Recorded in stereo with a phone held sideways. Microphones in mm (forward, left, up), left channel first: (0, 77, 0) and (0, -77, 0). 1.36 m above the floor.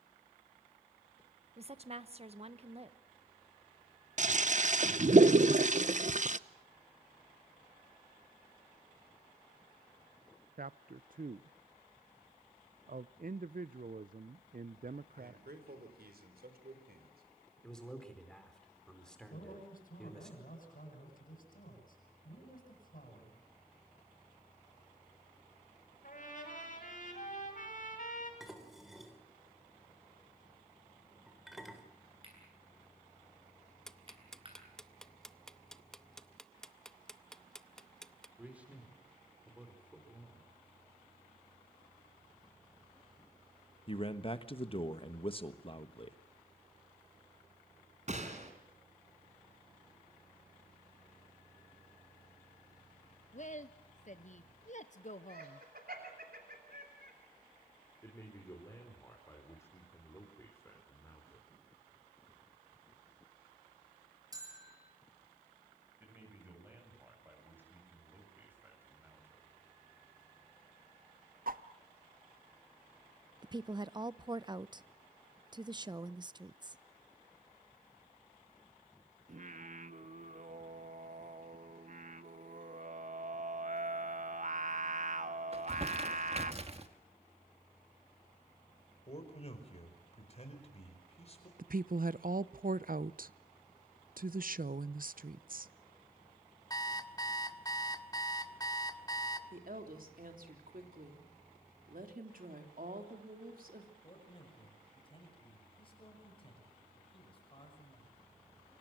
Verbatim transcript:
With such masters, one can live. Chapter two of Individualism in Democratic. I'm grateful that he's in such good hands. It was located aft on the stern deck. Near the He ran back to the door and whistled loudly. Well, said he, let's go home. It may be the landmark by which we can locate Phantom Mountain. It may be the landmark by which we can locate Phantom Mountain. The people had all poured out to the show in the streets. Poor Pinocchio pretended to be peaceful. The people had all poured out to the show in the streets. The eldest answered quickly, "Let him drive all the wolves of..." Poor Pinocchio pretended to be peaceful and contented. He was far from that.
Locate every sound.
1.6 s a woman speaking: 40° right (ahead or behind), 1.2 m
4.2 s a toilet flushing: 55° right (ahead or behind), 0.7 m
10.6 s a man speaking: 65° right (ahead or behind), 0.5 m
15.2 s a man speaking: 80° right, 4 m
17.6 s a man speaking: 5° left (ahead or behind), 4.5 m
19.3 s a man speaking: 60° left (ahead or behind), 8.5 m
26.0 s a trumpet: 55° left (ahead or behind), 6.5 m
28.4 s dishes clattering: centre (ahead or behind), 3.5 m
32.2 s cutlery clinking: 35° right (ahead or behind), 9.5 m
33.9 s ticking: 5° left (ahead or behind), 0.7 m
38.4 s a man speaking: 10° right (ahead or behind), 5 m
43.9 s a man speaking: 35° left (ahead or behind), 1.3 m
48.1 s a gunshot: 50° right (ahead or behind), 3.5 m
53.3 s a woman speaking: 50° left (ahead or behind), 0.8 m
55.3 s laughter: 75° right (ahead or behind), 3.5 m
58.0 s a man speaking: 20° left (ahead or behind), 4 m
64.3 s a bell: 25° right (ahead or behind), 9 m
66.0 s a man speaking: 15° right (ahead or behind), 8.5 m
71.5 s a whoosh: 65° right (ahead or behind), 1.2 m
73.4 s a woman speaking: 30° right (ahead or behind), 0.7 m
79.3 s singing: 55° right (ahead or behind), 0.8 m
85.5 s crumpling: 40° right (ahead or behind), 1.8 m
89.1 s a man speaking: 40° left (ahead or behind), 5 m
91.6 s a woman speaking: 65° right (ahead or behind), 0.7 m
96.7 s an alarm clock: 25° left (ahead or behind), 1.6 m
99.5 s a woman speaking: 65° right (ahead or behind), 3.5 m
104.0 s a man speaking: 35° left (ahead or behind), 6 m